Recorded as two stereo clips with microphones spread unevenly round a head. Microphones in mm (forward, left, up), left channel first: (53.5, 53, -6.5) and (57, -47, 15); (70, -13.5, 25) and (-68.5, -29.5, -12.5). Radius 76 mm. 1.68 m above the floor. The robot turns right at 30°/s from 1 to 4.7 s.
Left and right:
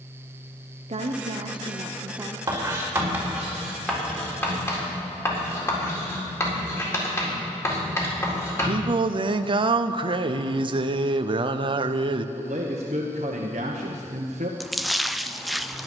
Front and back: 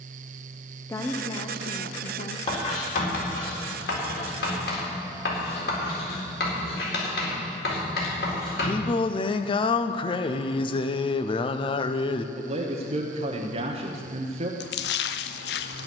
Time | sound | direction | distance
0.9 | a woman speaking | 65° right | 0.9 m
2.5 | writing | 35° right | 4 m
8.7 | singing | 50° right | 0.6 m
12.3 | a man speaking | 130° right | 1.0 m
14.6 | a splash | 5° left | 0.6 m